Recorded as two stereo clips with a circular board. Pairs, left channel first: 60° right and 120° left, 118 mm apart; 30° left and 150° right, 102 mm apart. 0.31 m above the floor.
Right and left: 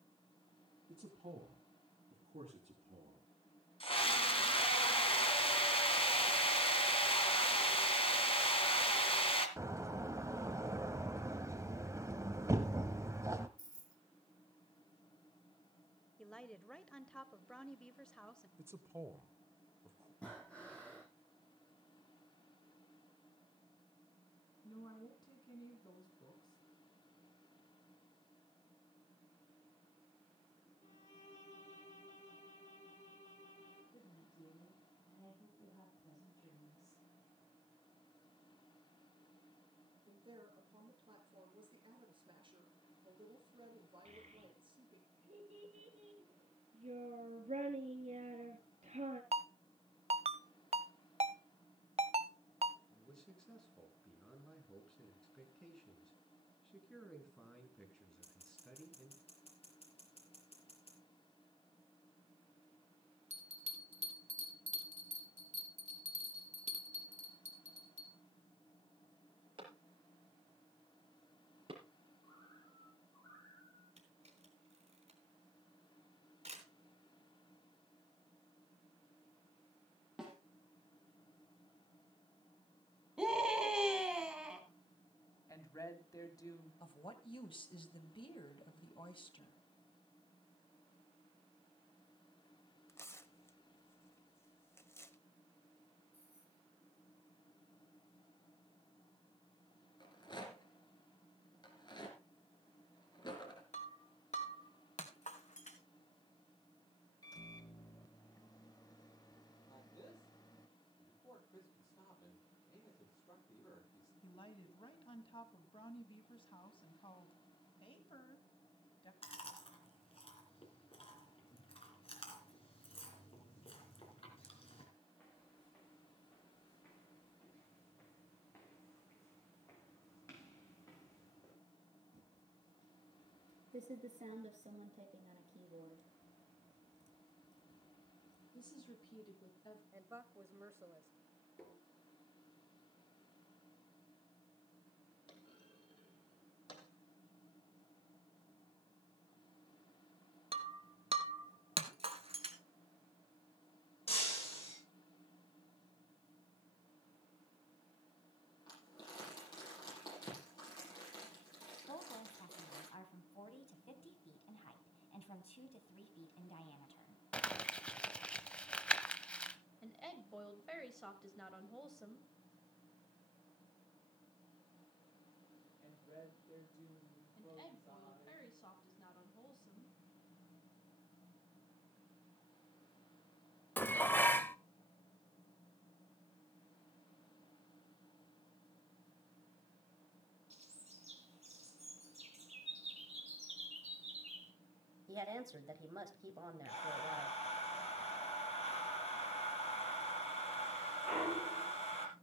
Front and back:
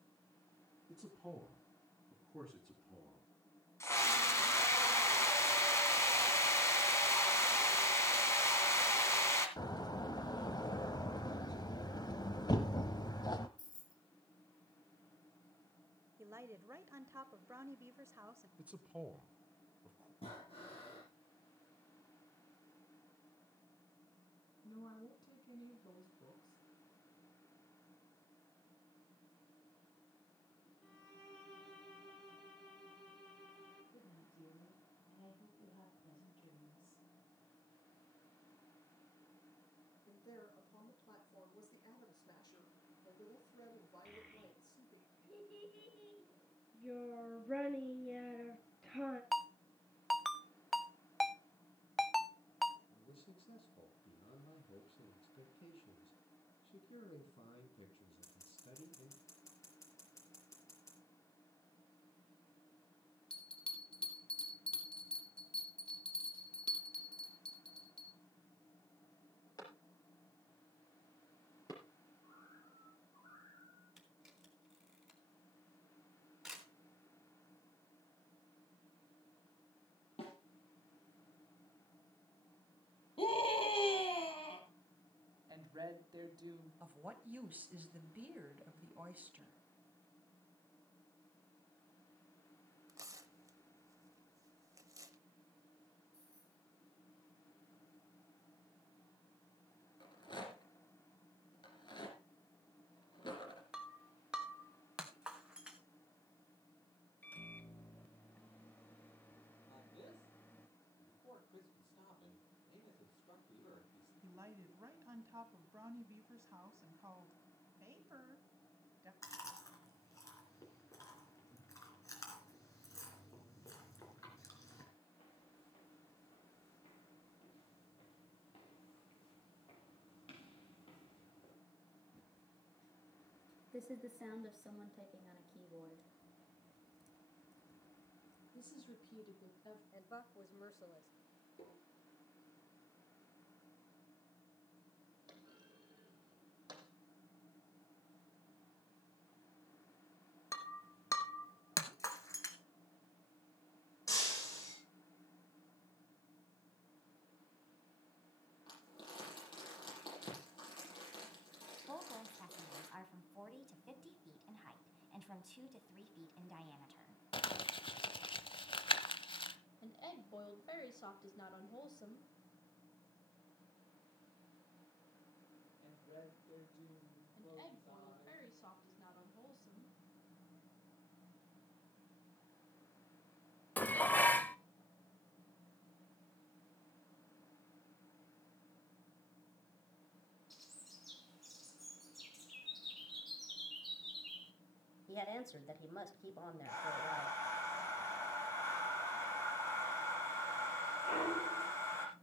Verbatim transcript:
It's a poem. Of course it's a poem. He lighted right on top of Brownie Beaver's house. And it's a poem. Of course. No, I won't take any of those books. Good night, dear, and I hope you have pleasant dreams. And there, upon the platform, was the Atom Smasher, a little thread of violet light sweeping. You're running out of time. I was successful beyond my hopes and expectations, securing fine pictures of his study and read their doom. Of what use is the beard of the oyster? Like this? Before Crispy stopped and Amos had struck the earth. He lighted right on top of Brownie Beaver's house and called, "Paper!" This is the sound of someone typing on a keyboard. This is repeated with F. And Buck was merciless. Full-blown specimens are from forty to fifty feet in height and from two to three feet in diameter. An egg boiled very soft is not unwholesome. And red their doom. An egg boiled very soft is not unwholesome. He had answered that he must keep on there for a while.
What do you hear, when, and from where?
0.9 s a man speaking: 125° left, 2.5 m; by 3.3 s 110° left, 4 m
3.8 s a scream: 30° right, 3 m
9.6 s a door slam: 60° left, 1.1 m
13.6 s keys jangling: 110° right, 2.5 m
16.2 s a woman speaking: 135° right, 0.9 m
18.6 s a man speaking: 155° left, 1.1 m
20.2 s breathing: 20° left, 8 m
24.6 s a woman speaking: 10° right, 3.5 m
30.8 s a violin: 55° right, 4.5 m
33.9 s a woman speaking: straight ahead, 6.5 m
40.1 s a woman speaking: 75° left, 4.5 m
44.0 s a child speaking: 120° left, 3 m
49.3 s a ringtone: 120° left, 0.5 m
52.9 s a man speaking: 25° left, 4 m
58.2 s scissors: 30° right, 6 m
63.3 s a bell: 110° left, 3 m
69.6 s a clap: 80° left, 5 m
72.2 s a bird: 5° left, 5.5 m
74.0 s a camera shutter: 125° left, 3.5 m
80.2 s a snare drum: 35° left, 5 m
83.2 s a scream: 35° left, 2.0 m
85.5 s a woman speaking: 115° right, 1.9 m
86.8 s a woman speaking: 85° right, 2 m
92.9 s tearing paper: 120° right, 0.8 m
96.1 s keys jangling: 10° left, 9 m
100.0 s a rattle: 10° right, 2.5 m
103.7 s breaking glass: 70° right, 1.8 m
107.2 s a microwave: 30° right, 0.7 m
109.7 s a man speaking: straight ahead, 8.5 m
114.2 s a woman speaking: 95° right, 1.9 m
119.2 s chewing: 25° right, 3 m
125.2 s footsteps: 15° left, 9 m; by 131.6 s straight ahead, 5 m
132.1 s typing on a keyboard: 125° left, 2.5 m
138.5 s a woman speaking: 10° right, 5 m
139.9 s a woman speaking: 65° left, 1.1 m
141.6 s tapping: 20° left, 3.5 m
145.3 s a clunk: 105° right, 2.5 m
150.5 s breaking glass: 85° left, 1.1 m
154.1 s breaking glass: 25° right, 7 m
158.7 s crumpling: 5° right, 8.5 m
161.9 s a woman speaking: 65° right, 2 m
167.3 s crumpling: 20° left, 0.7 m
169.8 s a woman speaking: 25° left, 1.4 m
175.8 s a woman speaking: 10° left, 8.5 m
177.3 s a woman speaking: 15° right, 2.5 m
183.8 s dishes clattering: 15° right, 0.6 m
190.5 s a bird: 120° left, 3 m
195.1 s a woman speaking: 75° left, 1.8 m
196.7 s breathing: 35° right, 3.5 m
201.1 s a clunk: 30° left, 7.5 m